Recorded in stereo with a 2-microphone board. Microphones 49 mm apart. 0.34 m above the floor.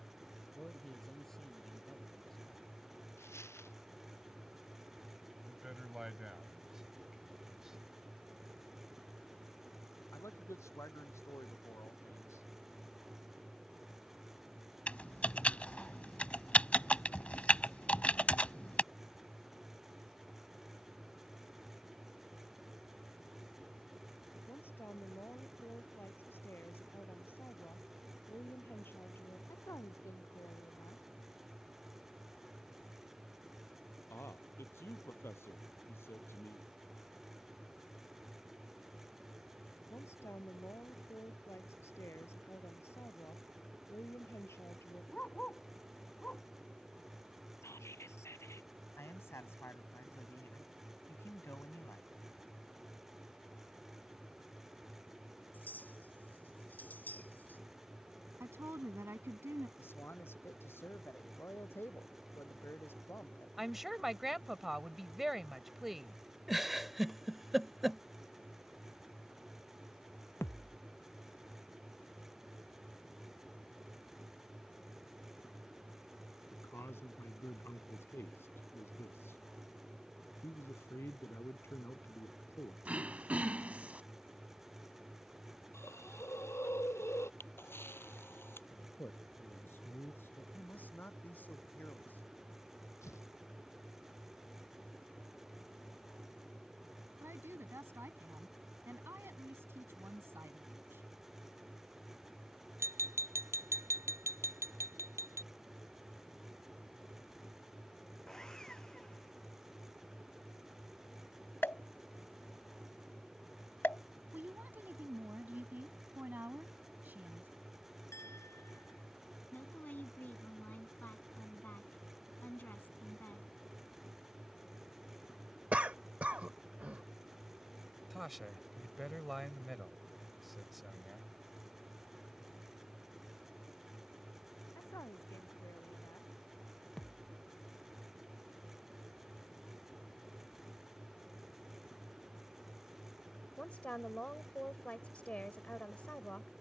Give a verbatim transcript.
और he is unseen in others. You better lie down. I like a good swaggering story before all things. Once down the long four flights of stairs and out on the sidewalk, William Henshaw Junior I saw his dim curly remarked. Ah, it's you, Professor, he said to me. Once down the long four flights of stairs and out on the sidewalk, William Henshaw Junior Tommy is ready. I am satisfied, replied Lady Ada. You can go when you like. I told her that I could do no- The swan is fit to serve at a royal table, for the bird is plump. I'm sure my grandpapa would be very much pleased. The cause of my good uncle's haste was this. He was afraid that I would turn out to be a poet. And put in a smooth stretch. You must not be so careless. I do the best I can, and I at least teach one side of each. Will you want anything more, do you think, for an hour? She asked. Note the way you breathe when lying flat on the back, undressed in bed. Tasha, you'd better lie in the middle, said Sonia. I saw his skin clearly enough. Once down the long four flights of stairs and out on the sidewalk,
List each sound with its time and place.
0.5 s a man speaking: 5° left (ahead or behind)
3.2 s a dropped coin: 60° left (ahead or behind)
5.4 s a man speaking: 10° right (ahead or behind)
10.1 s a man speaking: 80° left
14.9 s typing on a keyboard: 30° left (ahead or behind)
24.5 s a woman speaking: 50° left (ahead or behind)
29.5 s a woman speaking: 85° left
34.1 s a man speaking: 60° left (ahead or behind)
39.9 s a woman speaking: 60° left (ahead or behind)
45.1 s a dog barking: 20° left (ahead or behind)
47.6 s whispering: 70° left (ahead or behind)
49.0 s a man speaking: 60° left (ahead or behind)
55.5 s a clink: 40° left (ahead or behind)
58.4 s a woman speaking: 60° right (ahead or behind)
59.8 s a man speaking: 50° left (ahead or behind)
63.6 s a woman speaking: 5° right (ahead or behind)
66.5 s a giggle: centre (ahead or behind)
70.4 s a thud: 60° left (ahead or behind)
76.5 s a man speaking: 60° left (ahead or behind)
82.8 s throat clearing: 30° right (ahead or behind)
85.7 s a hiss: 65° left (ahead or behind)
87.4 s a camera shutter: 50° left (ahead or behind)
88.7 s a man speaking: 50° left (ahead or behind)
90.5 s a man speaking: 35° left (ahead or behind)
93.0 s tearing paper: 80° left
97.2 s a woman speaking: 55° right (ahead or behind)
102.8 s tapping: 80° right
108.3 s sawing: 10° left (ahead or behind)
111.6 s a pop: 50° left (ahead or behind)
114.3 s a woman speaking: 40° right (ahead or behind)
118.1 s a clink: 70° left (ahead or behind)
119.5 s a woman speaking: 40° left (ahead or behind)
125.7 s a cough: 30° right (ahead or behind)
128.1 s a man speaking: 5° right (ahead or behind)
134.8 s a woman speaking: 85° left
137.0 s a thud: 15° left (ahead or behind)
143.6 s a woman speaking: 30° left (ahead or behind)